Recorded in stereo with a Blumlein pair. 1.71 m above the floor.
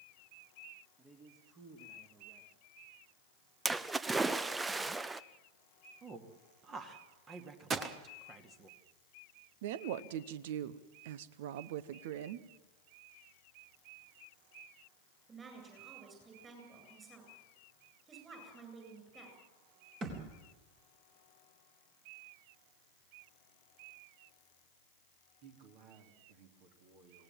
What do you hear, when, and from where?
1.0 s a man speaking: 20° right, 2.5 m
3.6 s a splash: 10° right, 0.6 m
6.0 s a woman speaking: 25° right, 2 m
7.7 s a gunshot: 25° right, 1.1 m
9.6 s a woman speaking: 50° right, 0.9 m
15.3 s a woman speaking: 20° right, 8.5 m
20.0 s a thud: 30° right, 3.5 m
25.4 s a man speaking: 45° right, 3 m